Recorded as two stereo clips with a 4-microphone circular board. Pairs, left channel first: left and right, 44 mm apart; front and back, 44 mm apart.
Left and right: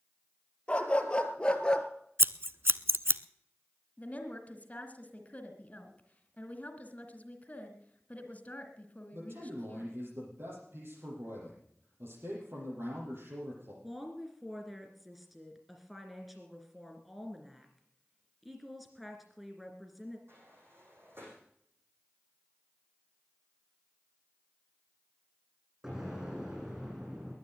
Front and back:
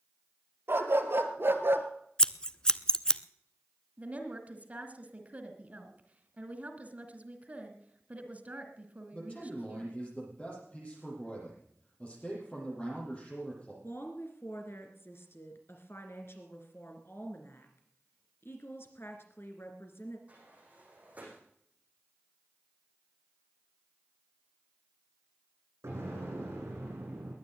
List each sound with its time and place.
0.7 s a dog barking: 155° left, 2 m; by 1.9 s 160° left, 1.4 m
2.2 s scissors: 70° right, 0.5 m
4.0 s a woman speaking: 135° left, 2.5 m
9.1 s a man speaking: 60° right, 6.5 m
13.8 s a woman speaking: straight ahead, 2.5 m
20.3 s a sliding door: 120° right, 6.5 m
25.8 s an explosion: 165° right, 8 m